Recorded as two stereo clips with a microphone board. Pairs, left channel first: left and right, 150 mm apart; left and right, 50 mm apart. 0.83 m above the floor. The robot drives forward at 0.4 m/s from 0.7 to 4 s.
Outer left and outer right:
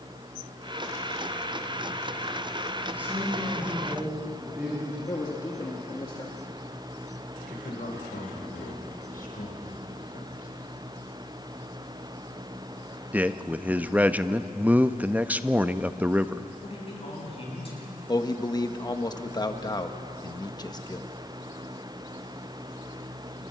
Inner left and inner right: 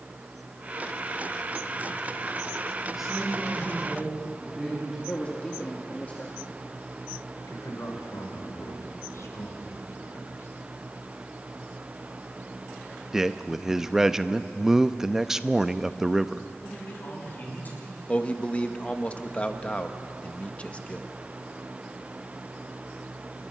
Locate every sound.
2.9 s a man speaking: 10° right (ahead or behind), 9.5 m
5.1 s a man speaking: 30° left (ahead or behind), 1.8 m
7.5 s a man speaking: 70° left (ahead or behind), 4 m
13.1 s a man speaking: 10° right (ahead or behind), 0.6 m
16.6 s a man speaking: 40° left (ahead or behind), 6.5 m
18.1 s a man speaking: 25° left (ahead or behind), 1.1 m